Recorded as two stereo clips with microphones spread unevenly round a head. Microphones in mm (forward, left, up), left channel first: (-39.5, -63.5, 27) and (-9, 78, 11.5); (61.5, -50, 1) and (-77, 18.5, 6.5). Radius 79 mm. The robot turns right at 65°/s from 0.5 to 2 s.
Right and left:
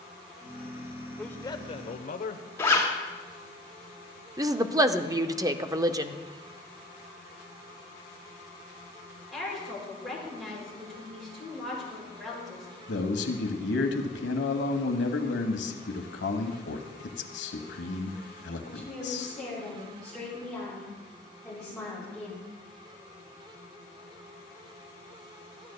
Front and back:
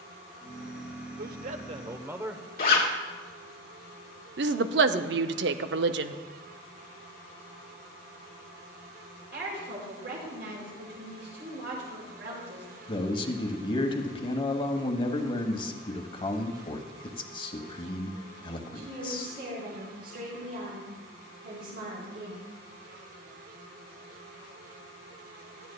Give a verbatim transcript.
Who's dead then, old mother? This is the pleasant view to take of religion. Aristotle recognizes between these two logical relatives. Those who give ear to the piano alone will never learn the secret of calling forth its supreme eloquence. She stared at him straight in the eye, then he smiled again.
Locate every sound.
1.2 s a man speaking: 175° left, 0.9 m; by 2.5 s 130° right, 0.9 m
2.6 s a zipper: 35° right, 1.7 m
4.4 s a woman speaking: 145° left, 0.6 m
9.3 s a woman speaking: 170° left, 5.5 m
12.9 s a man speaking: 85° right, 1.3 m
18.7 s a woman speaking: 170° left, 4 m